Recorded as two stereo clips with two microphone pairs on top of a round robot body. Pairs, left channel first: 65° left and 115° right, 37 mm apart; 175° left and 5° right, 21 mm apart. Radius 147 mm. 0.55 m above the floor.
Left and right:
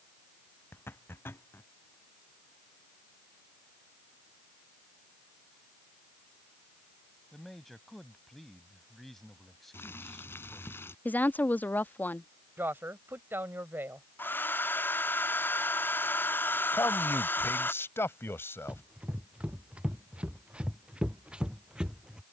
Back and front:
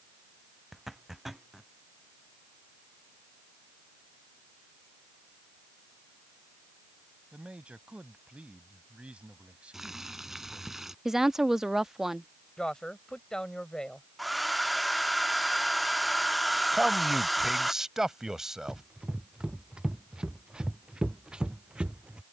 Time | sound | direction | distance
0.7 | a zipper | 75° left | ?
7.3 | a man speaking | 25° right | ?
9.7 | boiling | 70° left | ?
11.1 | a woman speaking | 45° left | ?
12.6 | a woman speaking | 125° right | ?
14.2 | a hair dryer | 80° left | ?
16.7 | a man speaking | 60° left | ?
18.7 | running footsteps | 60° right | ?